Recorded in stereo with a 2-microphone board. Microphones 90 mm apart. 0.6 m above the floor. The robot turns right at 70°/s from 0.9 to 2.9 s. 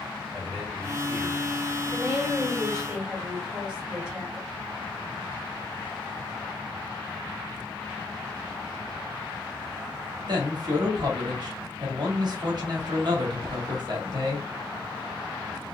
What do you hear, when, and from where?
0.3 s a man speaking: 10° left, 1.8 m; by 1.4 s 45° left, 1.8 m
1.9 s a woman speaking: 120° left, 1.2 m; by 4.4 s 170° right, 1.2 m
10.3 s a man speaking: 50° right (ahead or behind), 1.1 m